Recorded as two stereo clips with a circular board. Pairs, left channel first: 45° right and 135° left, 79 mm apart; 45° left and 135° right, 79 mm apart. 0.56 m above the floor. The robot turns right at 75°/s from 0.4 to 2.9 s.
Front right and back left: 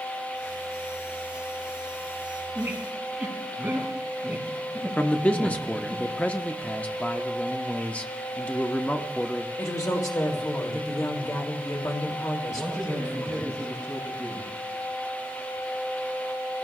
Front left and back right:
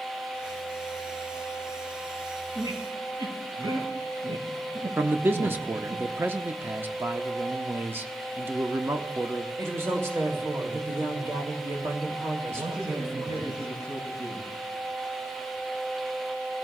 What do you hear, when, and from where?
2.5 s a squeak: 175° right, 4 m; by 6.0 s 150° right, 4 m
5.0 s a man speaking: 100° right, 0.7 m
9.6 s a woman speaking: 85° right, 2 m
12.5 s a man speaking: 135° right, 8 m